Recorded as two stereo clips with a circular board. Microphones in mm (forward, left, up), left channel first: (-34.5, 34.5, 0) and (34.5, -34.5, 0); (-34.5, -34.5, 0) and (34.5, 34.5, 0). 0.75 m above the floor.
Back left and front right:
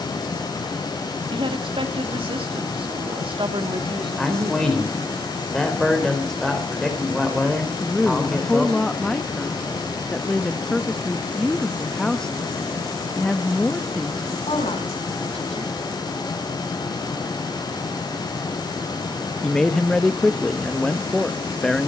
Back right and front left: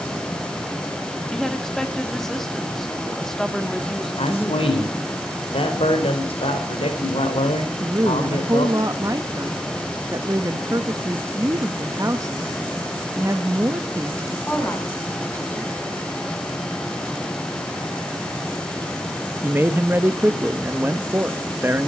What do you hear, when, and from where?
1.3 s a woman speaking: 50° right, 2 m
4.2 s a man speaking: 140° right, 3.5 m
7.8 s a woman speaking: 60° left, 1.0 m
14.5 s a woman speaking: 150° left, 5.5 m
19.4 s a man speaking: 60° left, 0.9 m